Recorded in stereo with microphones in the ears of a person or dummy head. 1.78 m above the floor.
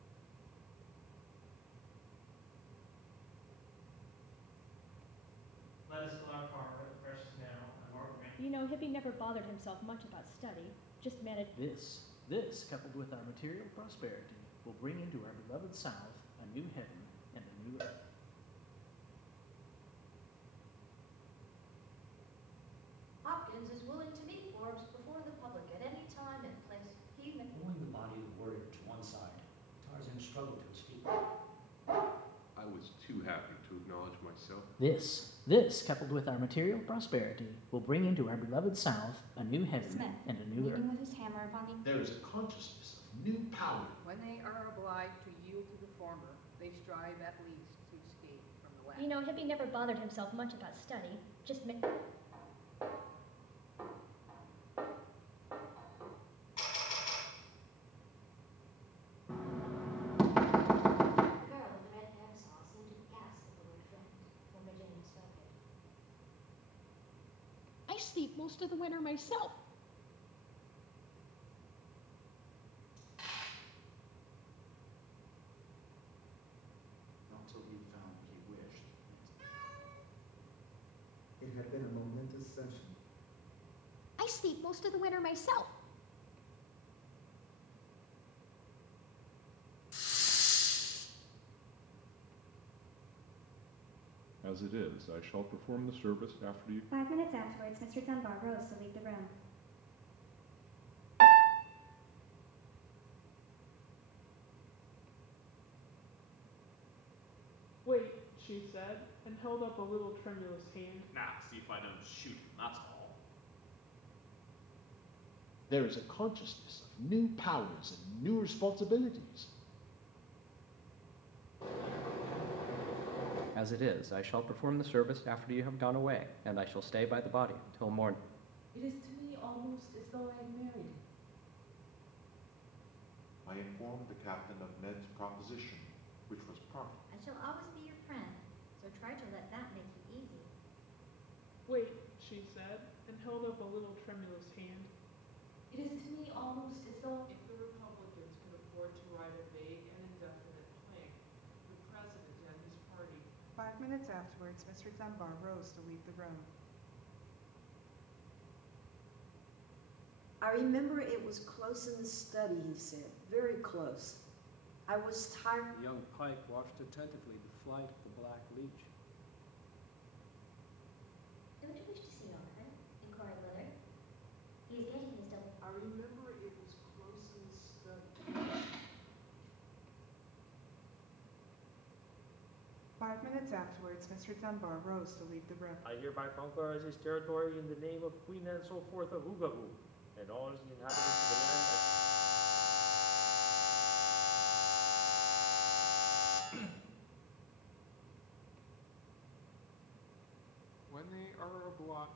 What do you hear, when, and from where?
5.9 s a man speaking: 65° left (ahead or behind), 7 m
8.4 s a woman speaking: 30° left (ahead or behind), 0.7 m
11.6 s a man speaking: 25° left (ahead or behind), 0.8 m
17.8 s a cowbell: 30° right (ahead or behind), 1.5 m
23.2 s a woman speaking: 55° right (ahead or behind), 3 m
27.5 s a man speaking: 70° right (ahead or behind), 4 m
31.0 s a dog barking: 65° right (ahead or behind), 3.5 m
32.6 s a man speaking: 55° left (ahead or behind), 1.2 m
34.8 s a man speaking: 20° left (ahead or behind), 0.5 m
39.8 s a woman speaking: 35° right (ahead or behind), 1.5 m
41.8 s a man speaking: 85° left, 2 m
44.0 s a man speaking: 70° right (ahead or behind), 1.6 m
49.0 s a woman speaking: 30° right (ahead or behind), 1.3 m
51.8 s a snare drum: 15° right (ahead or behind), 1.4 m
56.6 s a camera shutter: 30° left (ahead or behind), 5 m
59.3 s knocking: 5° left (ahead or behind), 1.1 m
61.4 s a woman speaking: 5° right (ahead or behind), 6 m
67.9 s a woman speaking: 25° left (ahead or behind), 0.6 m
73.0 s a dropped coin: 5° right (ahead or behind), 3 m
77.3 s a man speaking: 80° right, 3.5 m
79.4 s a cat meowing: 35° right (ahead or behind), 2.5 m
81.4 s a man speaking: 60° left (ahead or behind), 2.5 m
84.2 s a woman speaking: 70° left (ahead or behind), 0.5 m
89.9 s a hiss: 55° left (ahead or behind), 0.7 m
94.4 s a man speaking: 45° right (ahead or behind), 0.6 m
96.9 s a woman speaking: 35° right (ahead or behind), 1.0 m
101.2 s a piano: 40° right (ahead or behind), 0.5 m
107.9 s a woman speaking: 30° left (ahead or behind), 0.7 m
111.1 s a man speaking: 65° left (ahead or behind), 1.5 m
115.7 s a man speaking: 25° left (ahead or behind), 0.7 m
121.6 s boiling: 20° left (ahead or behind), 2.5 m
123.5 s a man speaking: 55° right (ahead or behind), 0.7 m
128.7 s a woman speaking: 65° right (ahead or behind), 6.5 m
133.5 s a man speaking: 20° left (ahead or behind), 1.4 m
137.1 s a woman speaking: 40° right (ahead or behind), 2 m
141.7 s a woman speaking: 45° left (ahead or behind), 0.9 m
145.7 s a woman speaking: 35° left (ahead or behind), 5 m
147.3 s a woman speaking: 75° right (ahead or behind), 5 m
153.6 s a woman speaking: 70° right (ahead or behind), 1.2 m
160.4 s a woman speaking: 50° right (ahead or behind), 1.5 m
165.7 s a man speaking: 75° left (ahead or behind), 0.8 m
171.6 s a woman speaking: 65° left (ahead or behind), 3 m
175.6 s a woman speaking: 20° right (ahead or behind), 2.5 m
178.2 s a drawer: 5° right (ahead or behind), 2 m
183.0 s a woman speaking: 40° right (ahead or behind), 1.5 m
185.8 s a man speaking: centre (ahead or behind), 1.0 m
190.9 s a buzzer: 70° left (ahead or behind), 1.1 m
196.5 s throat clearing: 10° left (ahead or behind), 0.8 m
200.9 s a man speaking: 20° left (ahead or behind), 0.8 m